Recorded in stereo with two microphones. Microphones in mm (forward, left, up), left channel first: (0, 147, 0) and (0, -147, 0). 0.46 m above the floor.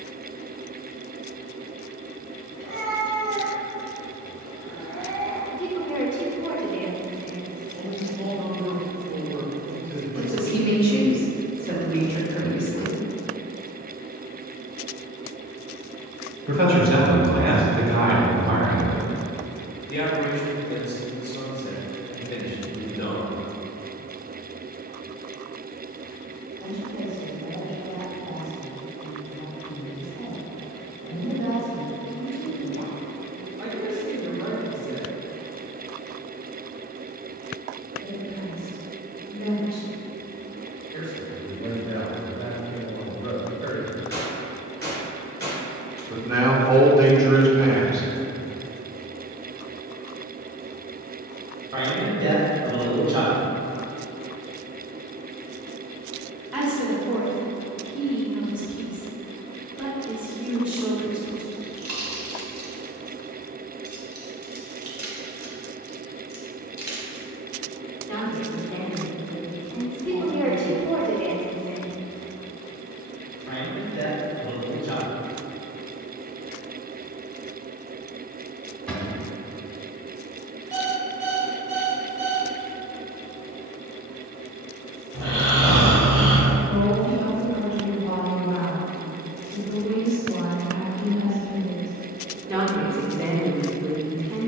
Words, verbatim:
Which is you may choose, said the major courteously. Professor Zeppelin glanced at the guide inquiringly. The operation begins at sunset and finishes with dawn. But now all danger is past. Are you the death of a little child? I set forth, he held his peace, but his huge shoulders lifted. Downwards and downward he moved, and people here are too poor to dance and sing. Are you the death of a little child? Roll the upper part of your body around. With the wings flying after you have finished. Downwards and downwards he moved, and ten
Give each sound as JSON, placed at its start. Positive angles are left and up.
{"t": 2.6, "sound": "a cat meowing", "side_deg": 50, "distance_m": 1.4}
{"t": 5.5, "sound": "a woman speaking", "side_deg": 40, "distance_m": 1.0}
{"t": 7.7, "sound": "a man speaking", "side_deg": -5, "distance_m": 1.7}
{"t": 10.1, "sound": "a woman speaking", "side_deg": 20, "distance_m": 1.9}
{"t": 16.5, "sound": "a man speaking", "side_deg": -30, "distance_m": 0.9}
{"t": 19.9, "sound": "a man speaking", "side_deg": 35, "distance_m": 0.9}
{"t": 26.6, "sound": "a woman speaking", "side_deg": -15, "distance_m": 1.2}
{"t": 32.0, "sound": "a woman speaking", "side_deg": 55, "distance_m": 1.3}
{"t": 33.6, "sound": "a man speaking", "side_deg": -15, "distance_m": 1.0}
{"t": 38.0, "sound": "a woman speaking", "side_deg": -20, "distance_m": 1.3}
{"t": 40.9, "sound": "a man speaking", "side_deg": 25, "distance_m": 1.6}
{"t": 44.1, "sound": "a gunshot", "side_deg": -35, "distance_m": 1.3}
{"t": 46.1, "sound": "a man speaking", "side_deg": -10, "distance_m": 0.7}
{"t": 51.7, "sound": "a man speaking", "side_deg": -15, "distance_m": 1.1}
{"t": 56.5, "sound": "a woman speaking", "side_deg": -5, "distance_m": 1.0}
{"t": 61.5, "sound": "a pop", "side_deg": -50, "distance_m": 0.8}
{"t": 68.1, "sound": "a woman speaking", "side_deg": 10, "distance_m": 1.5}
{"t": 70.0, "sound": "a woman speaking", "side_deg": 5, "distance_m": 1.1}
{"t": 73.5, "sound": "a man speaking", "side_deg": 15, "distance_m": 1.3}
{"t": 78.9, "sound": "a cupboard door", "side_deg": 5, "distance_m": 0.9}
{"t": 80.7, "sound": "an alarm clock", "side_deg": -20, "distance_m": 0.8}
{"t": 85.1, "sound": "snoring", "side_deg": 10, "distance_m": 1.4}
{"t": 86.7, "sound": "a woman speaking", "side_deg": 0, "distance_m": 1.7}
{"t": 92.5, "sound": "a woman speaking", "side_deg": -10, "distance_m": 0.7}